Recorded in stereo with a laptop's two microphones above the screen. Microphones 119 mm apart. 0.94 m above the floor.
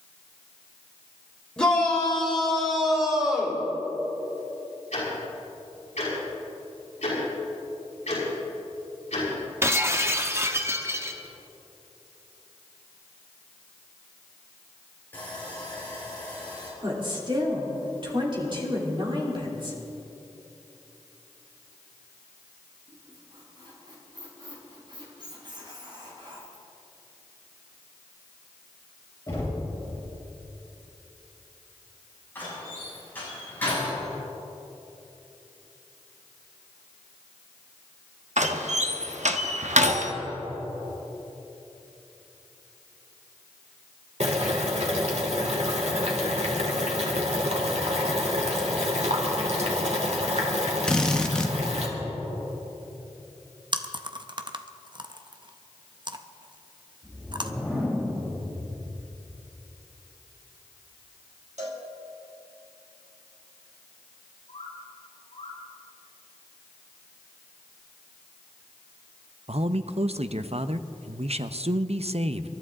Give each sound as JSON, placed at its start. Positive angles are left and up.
{"t": 1.6, "sound": "a shout", "side_deg": 5, "distance_m": 3.5}
{"t": 4.9, "sound": "ticking", "side_deg": 70, "distance_m": 6.0}
{"t": 9.6, "sound": "breaking glass", "side_deg": -20, "distance_m": 0.7}
{"t": 15.1, "sound": "sawing", "side_deg": 15, "distance_m": 3.5}
{"t": 16.8, "sound": "a woman speaking", "side_deg": -45, "distance_m": 3.0}
{"t": 22.9, "sound": "a squeak", "side_deg": -40, "distance_m": 3.0}
{"t": 29.3, "sound": "knocking", "side_deg": 25, "distance_m": 4.5}
{"t": 32.4, "sound": "a door slam", "side_deg": 15, "distance_m": 6.5}
{"t": 38.4, "sound": "a door slam", "side_deg": -80, "distance_m": 1.0}
{"t": 44.2, "sound": "boiling", "side_deg": -70, "distance_m": 2.5}
{"t": 50.9, "sound": "a drill", "side_deg": 5, "distance_m": 0.9}
{"t": 53.7, "sound": "chewing", "side_deg": -40, "distance_m": 0.6}
{"t": 57.0, "sound": "a whoosh", "side_deg": 0, "distance_m": 2.0}
{"t": 61.6, "sound": "a cowbell", "side_deg": -70, "distance_m": 2.5}
{"t": 64.5, "sound": "a bird", "side_deg": 55, "distance_m": 5.0}
{"t": 69.5, "sound": "a man speaking", "side_deg": -60, "distance_m": 0.5}